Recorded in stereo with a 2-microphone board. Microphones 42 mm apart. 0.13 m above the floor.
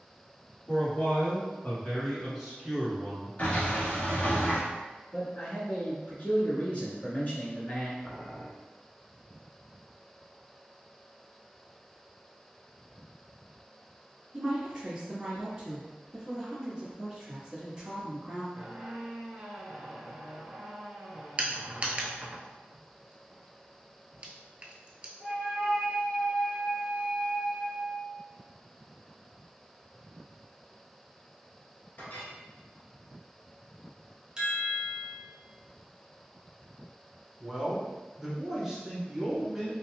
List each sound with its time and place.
0.7 s a man speaking: 40° left (ahead or behind), 1.7 m; by 3.3 s 25° right (ahead or behind), 1.7 m
3.4 s a sliding door: 45° left (ahead or behind), 2.0 m
5.1 s a man speaking: 40° left (ahead or behind), 1.7 m
8.0 s boiling: 5° right (ahead or behind), 0.8 m
14.3 s a woman speaking: 20° right (ahead or behind), 1.6 m
18.6 s a squeak: 20° right (ahead or behind), 0.6 m
21.4 s crushing: 30° right (ahead or behind), 0.6 m
25.2 s a flute: 50° right (ahead or behind), 1.5 m
32.0 s a clink: 55° left (ahead or behind), 1.9 m
34.4 s a chime: 20° right (ahead or behind), 0.9 m
37.4 s a man speaking: 10° right (ahead or behind), 1.2 m